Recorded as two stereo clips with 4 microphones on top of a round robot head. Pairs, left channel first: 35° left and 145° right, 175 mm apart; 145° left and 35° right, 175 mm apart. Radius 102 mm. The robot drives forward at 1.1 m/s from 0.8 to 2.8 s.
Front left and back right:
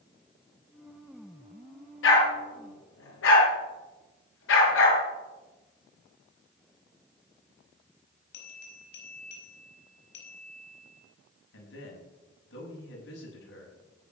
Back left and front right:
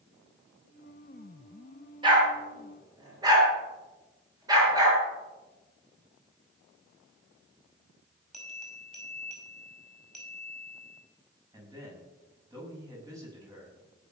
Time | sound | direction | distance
2.0 | a dog barking | 30° left | 6 m
8.3 | a bell | 55° left | 5 m
11.5 | a man speaking | 35° left | 6 m